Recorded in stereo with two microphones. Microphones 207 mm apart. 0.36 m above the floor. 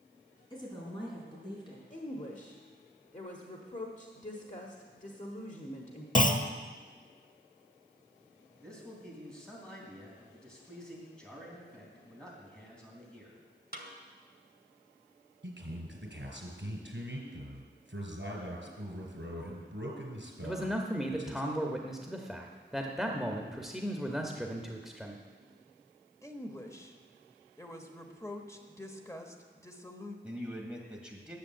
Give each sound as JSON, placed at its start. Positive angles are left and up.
{"t": 0.5, "sound": "a woman speaking", "side_deg": 25, "distance_m": 3.5}
{"t": 1.9, "sound": "a woman speaking", "side_deg": 35, "distance_m": 1.0}
{"t": 6.2, "sound": "a clunk", "side_deg": 40, "distance_m": 0.7}
{"t": 8.6, "sound": "a man speaking", "side_deg": 5, "distance_m": 3.5}
{"t": 13.7, "sound": "a snare drum", "side_deg": -50, "distance_m": 1.5}
{"t": 15.4, "sound": "a man speaking", "side_deg": -65, "distance_m": 2.5}
{"t": 20.4, "sound": "a man speaking", "side_deg": 0, "distance_m": 0.9}
{"t": 26.2, "sound": "a woman speaking", "side_deg": 15, "distance_m": 1.1}
{"t": 30.2, "sound": "a man speaking", "side_deg": -5, "distance_m": 2.0}